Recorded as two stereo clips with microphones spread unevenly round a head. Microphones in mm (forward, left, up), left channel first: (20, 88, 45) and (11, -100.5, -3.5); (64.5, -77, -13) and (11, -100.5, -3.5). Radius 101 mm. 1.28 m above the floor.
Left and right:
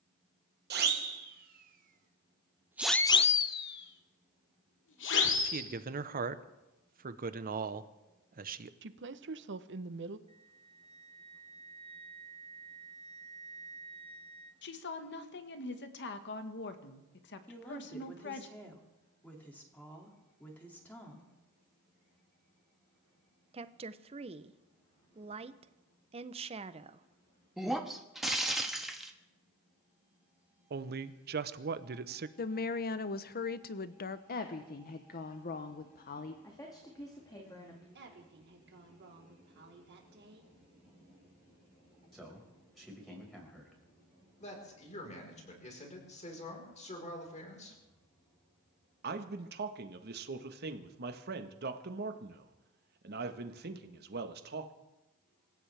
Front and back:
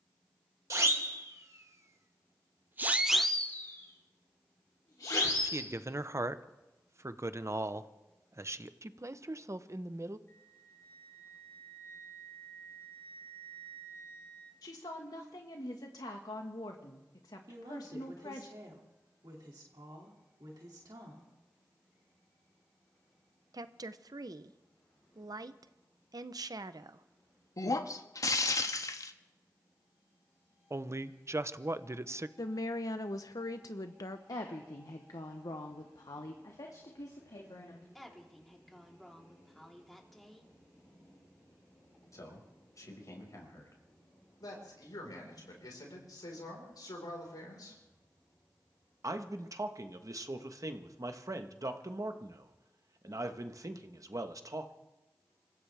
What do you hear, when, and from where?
0.7 s a siren: 120° right, 2.5 m; by 5.6 s 60° left, 3 m
5.4 s a man speaking: 115° right, 0.9 m
8.8 s a woman speaking: 115° right, 0.9 m
10.3 s a flute: 30° right, 3.5 m
14.6 s a woman speaking: 55° left, 1.6 m
17.5 s a woman speaking: 170° left, 2.5 m
23.5 s a woman speaking: 145° right, 0.7 m
27.6 s breaking glass: straight ahead, 1.1 m
30.7 s a man speaking: 110° right, 0.8 m
32.4 s a woman speaking: 40° left, 0.8 m
34.3 s a woman speaking: 40° left, 1.0 m
36.4 s a woman speaking: 15° left, 2.5 m
38.0 s a woman speaking: 65° right, 4 m
42.1 s a man speaking: straight ahead, 5.5 m
44.4 s a man speaking: 30° left, 4.5 m
49.0 s a man speaking: 130° right, 1.3 m